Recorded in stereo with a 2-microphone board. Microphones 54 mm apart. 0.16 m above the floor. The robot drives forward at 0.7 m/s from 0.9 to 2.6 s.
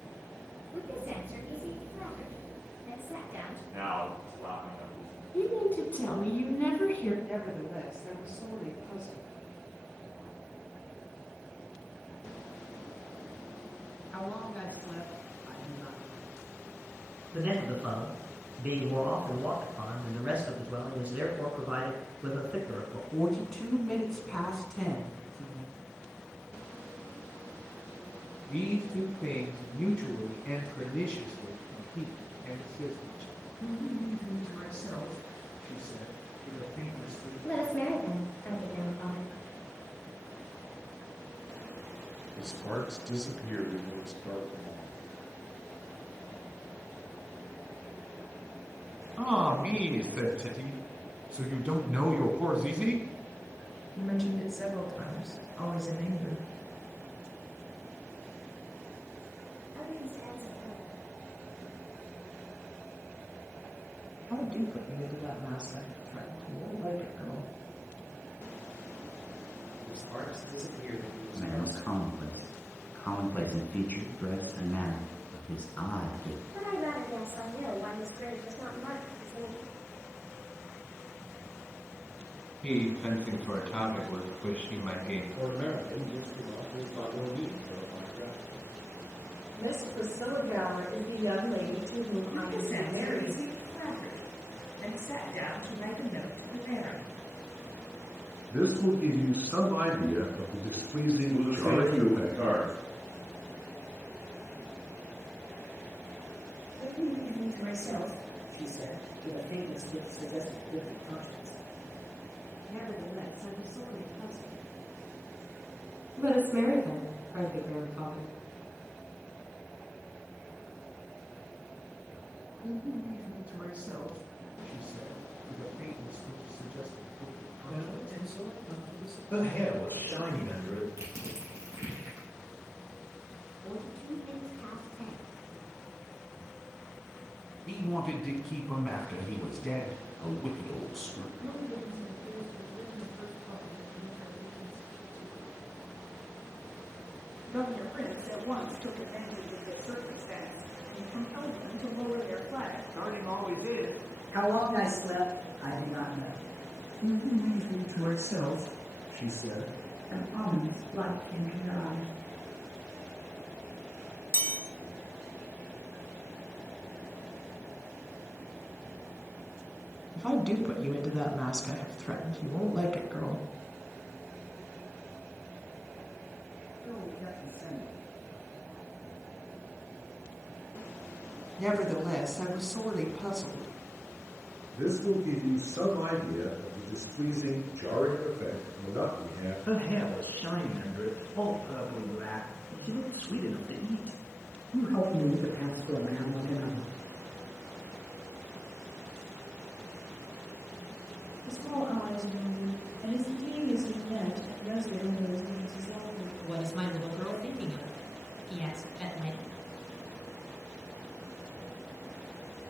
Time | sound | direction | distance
0.7 | a woman speaking | 30° right (ahead or behind) | 3.5 m
3.7 | a man speaking | 45° right (ahead or behind) | 2.5 m
5.3 | a woman speaking | 35° left (ahead or behind) | 1.2 m
7.2 | a woman speaking | 15° right (ahead or behind) | 3 m
14.1 | a man speaking | 20° left (ahead or behind) | 1.4 m
17.3 | a man speaking | 25° right (ahead or behind) | 1.5 m
23.1 | a woman speaking | 5° left (ahead or behind) | 1.2 m
28.5 | a man speaking | 20° left (ahead or behind) | 1.3 m
33.6 | a man speaking | 20° left (ahead or behind) | 1.7 m
37.4 | a woman speaking | 25° left (ahead or behind) | 2.5 m
42.4 | a man speaking | 10° left (ahead or behind) | 1.9 m
49.2 | a man speaking | 20° right (ahead or behind) | 1.1 m
54.0 | a woman speaking | centre (ahead or behind) | 1.8 m
59.7 | a woman speaking | 45° right (ahead or behind) | 3 m
64.2 | a woman speaking | 20° right (ahead or behind) | 1.4 m
69.9 | a man speaking | 15° right (ahead or behind) | 3 m
71.3 | a man speaking | 30° left (ahead or behind) | 1.3 m
76.5 | a woman speaking | 70° right (ahead or behind) | 3.5 m
82.6 | a man speaking | 25° left (ahead or behind) | 1.4 m
85.3 | a man speaking | 25° left (ahead or behind) | 2.5 m
89.6 | a woman speaking | 65° right (ahead or behind) | 3 m
92.3 | a woman speaking | 45° left (ahead or behind) | 2 m
98.5 | a man speaking | 25° right (ahead or behind) | 1.4 m
101.3 | a man speaking | 55° right (ahead or behind) | 3 m
106.8 | a man speaking | 65° right (ahead or behind) | 3 m
112.7 | a woman speaking | 25° left (ahead or behind) | 1.2 m
116.2 | a woman speaking | 30° right (ahead or behind) | 1.9 m
122.6 | a man speaking | 25° right (ahead or behind) | 1.1 m
127.7 | a man speaking | 5° right (ahead or behind) | 3 m
129.3 | a man speaking | 30° left (ahead or behind) | 2.5 m
131.0 | crushing | 65° right (ahead or behind) | 3 m
133.6 | a woman speaking | 10° left (ahead or behind) | 1.4 m
137.7 | a man speaking | 5° left (ahead or behind) | 1.3 m
141.4 | a woman speaking | 45° right (ahead or behind) | 2 m
147.5 | a woman speaking | 25° right (ahead or behind) | 1.6 m
152.9 | a man speaking | 35° right (ahead or behind) | 1.1 m
154.3 | a man speaking | 55° right (ahead or behind) | 2 m
157.0 | a man speaking | 55° right (ahead or behind) | 2.5 m
160.1 | a woman speaking | 40° right (ahead or behind) | 2.5 m
164.3 | a chime | 55° left (ahead or behind) | 1.0 m
170.2 | a woman speaking | 15° left (ahead or behind) | 1.1 m
176.8 | a man speaking | 45° left (ahead or behind) | 2 m
181.6 | a woman speaking | 5° right (ahead or behind) | 1.1 m
184.7 | a man speaking | 60° right (ahead or behind) | 2.5 m
189.7 | a man speaking | 25° left (ahead or behind) | 1.7 m
194.7 | a man speaking | 40° left (ahead or behind) | 1.5 m
201.5 | a woman speaking | 15° right (ahead or behind) | 3 m
206.4 | a woman speaking | centre (ahead or behind) | 1.8 m